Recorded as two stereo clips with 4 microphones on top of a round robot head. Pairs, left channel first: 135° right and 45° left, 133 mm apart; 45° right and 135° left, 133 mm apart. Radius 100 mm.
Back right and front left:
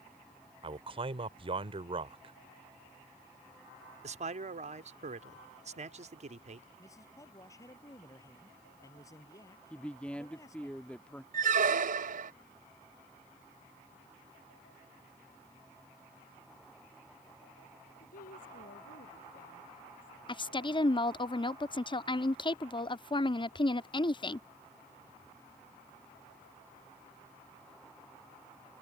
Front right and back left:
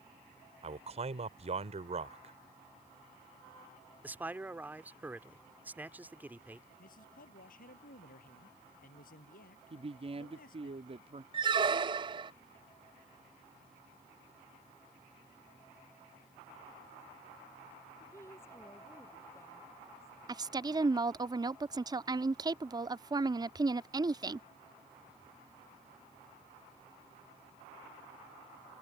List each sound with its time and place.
0.6 s a man speaking: 95° left
4.0 s a man speaking: 60° left
6.8 s a man speaking: 65° right
9.7 s a woman speaking: 150° left
11.3 s a squeak: 75° left
18.0 s a woman speaking: 120° right
20.3 s a woman speaking: 175° right